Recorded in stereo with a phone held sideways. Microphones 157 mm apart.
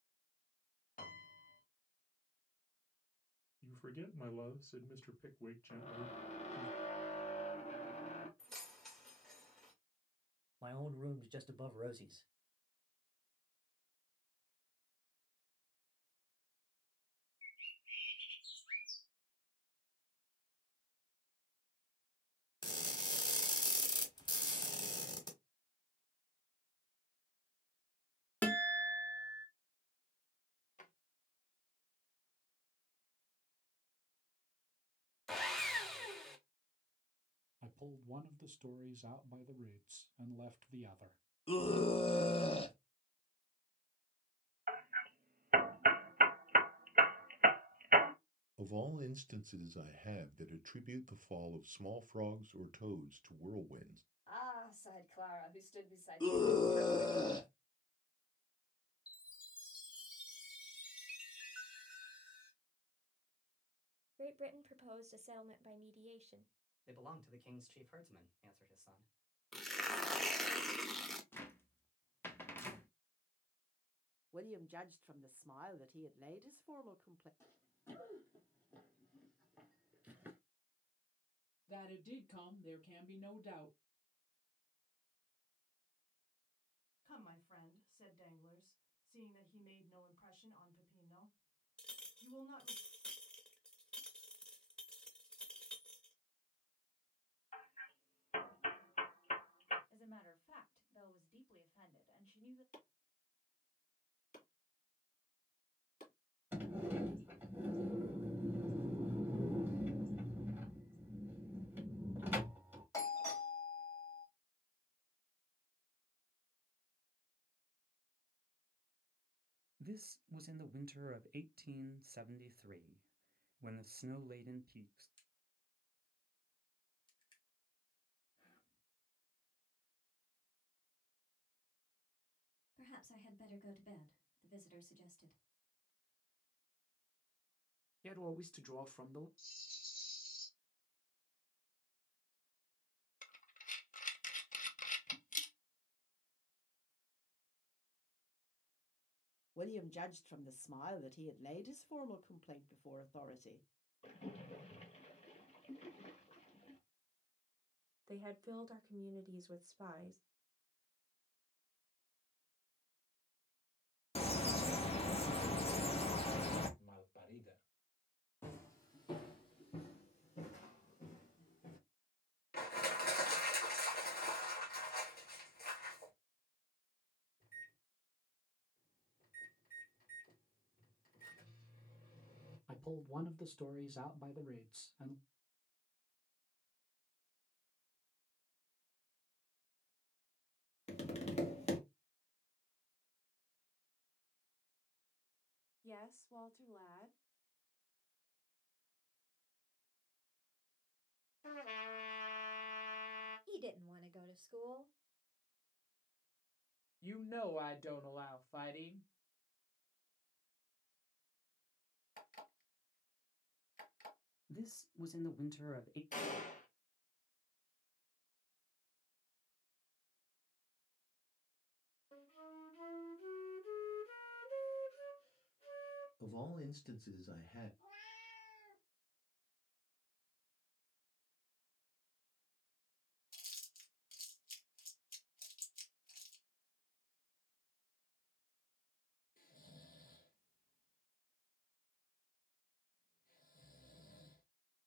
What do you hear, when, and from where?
1.0 s a piano: 60° left (ahead or behind), 1.4 m
3.6 s a man speaking: 15° left (ahead or behind), 0.8 m
5.7 s a squeak: 45° left (ahead or behind), 1.0 m
8.4 s keys jangling: 5° left (ahead or behind), 1.7 m
10.6 s a man speaking: 30° right (ahead or behind), 1.0 m
17.4 s a bird: 30° left (ahead or behind), 1.0 m
22.6 s crushing: 30° left (ahead or behind), 1.3 m
28.4 s a guitar: 10° left (ahead or behind), 0.9 m
30.8 s a drawer: 55° left (ahead or behind), 0.9 m
35.3 s sawing: centre (ahead or behind), 0.7 m
37.6 s a man speaking: 55° right (ahead or behind), 0.7 m
41.5 s a scream: 40° left (ahead or behind), 0.8 m
44.7 s hammering: 65° right (ahead or behind), 0.5 m
48.6 s a man speaking: 60° right (ahead or behind), 0.5 m
54.3 s a woman speaking: 45° left (ahead or behind), 3 m
56.2 s a scream: 30° left (ahead or behind), 1.8 m
59.1 s a chime: 5° right (ahead or behind), 1.3 m
64.2 s a woman speaking: 45° right (ahead or behind), 0.6 m
66.9 s a man speaking: 5° right (ahead or behind), 1.6 m
69.5 s tearing paper: centre (ahead or behind), 0.7 m
71.3 s a cupboard door: 15° left (ahead or behind), 0.8 m
74.3 s a woman speaking: 10° right (ahead or behind), 0.6 m
77.4 s running footsteps: 15° left (ahead or behind), 2.0 m; by 80.4 s 15° right (ahead or behind), 1.0 m
81.7 s a woman speaking: 50° left (ahead or behind), 1.3 m
87.0 s a woman speaking: 55° left (ahead or behind), 2.5 m
91.8 s a clink: 5° left (ahead or behind), 1.1 m
97.5 s hammering: 50° left (ahead or behind), 1.7 m
99.9 s a woman speaking: 50° left (ahead or behind), 2.5 m
102.7 s chopping: 60° left (ahead or behind), 2 m
106.5 s a sliding door: 10° right (ahead or behind), 1.8 m
112.9 s a doorbell: 20° left (ahead or behind), 1.7 m
119.8 s a man speaking: 80° right, 0.5 m
125.2 s a crack: 30° left (ahead or behind), 1.4 m
128.4 s whispering: 35° left (ahead or behind), 1.0 m
132.8 s a woman speaking: 55° left (ahead or behind), 2 m
138.0 s a man speaking: 5° left (ahead or behind), 0.8 m
139.4 s a rattle: 65° left (ahead or behind), 1.5 m
143.2 s breathing: 55° left (ahead or behind), 0.6 m
149.6 s a woman speaking: 45° left (ahead or behind), 0.6 m
154.0 s a splash: 45° left (ahead or behind), 1.0 m
158.1 s a woman speaking: 25° right (ahead or behind), 0.9 m
164.2 s a bird: 40° left (ahead or behind), 0.7 m
166.8 s a man speaking: 70° left (ahead or behind), 1.5 m
168.4 s footsteps: 15° left (ahead or behind), 1.2 m; by 171.8 s 60° left (ahead or behind), 2.5 m
172.5 s crushing: 80° left, 1.5 m
177.4 s a microwave: 60° left (ahead or behind), 2 m
182.7 s a man speaking: 5° left (ahead or behind), 0.9 m
190.9 s tapping: 45° left (ahead or behind), 1.0 m
195.8 s a woman speaking: 15° left (ahead or behind), 0.9 m
201.4 s a trumpet: 50° left (ahead or behind), 1.5 m
203.5 s a woman speaking: 30° right (ahead or behind), 0.7 m
207.0 s a woman speaking: 20° left (ahead or behind), 0.9 m
212.2 s an alarm clock: 65° left (ahead or behind), 2.5 m
214.5 s a man speaking: 25° left (ahead or behind), 0.9 m
216.1 s a gunshot: 55° left (ahead or behind), 0.8 m
222.1 s a flute: 40° left (ahead or behind), 1.5 m
226.2 s a man speaking: 80° left, 1.0 m
227.8 s a cat meowing: 50° left (ahead or behind), 1.6 m
233.3 s chewing: 65° left (ahead or behind), 1.6 m
239.4 s snoring: 60° left (ahead or behind), 0.9 m